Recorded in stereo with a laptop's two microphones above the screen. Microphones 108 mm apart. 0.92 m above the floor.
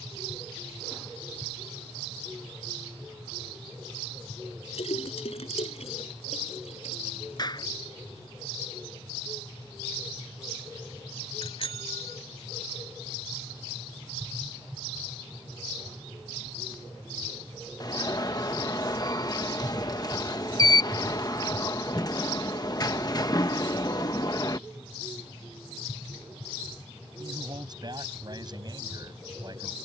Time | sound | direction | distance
4.7 | a splash | 75° left (ahead or behind) | ?
7.4 | a clap | 40° left (ahead or behind) | ?
11.4 | a bicycle bell | 60° left (ahead or behind) | ?
17.8 | an alarm | 40° left (ahead or behind) | ?
27.2 | a man speaking | 40° right (ahead or behind) | ?